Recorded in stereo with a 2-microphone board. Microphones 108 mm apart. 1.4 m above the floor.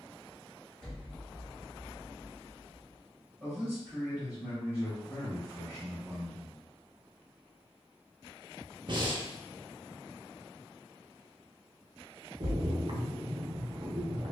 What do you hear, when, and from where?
0.8 s an explosion: 10° left (ahead or behind), 1.7 m
3.4 s a man speaking: 10° right (ahead or behind), 1.6 m
8.9 s breathing: 45° right (ahead or behind), 0.7 m
12.4 s a splash: 50° right (ahead or behind), 0.5 m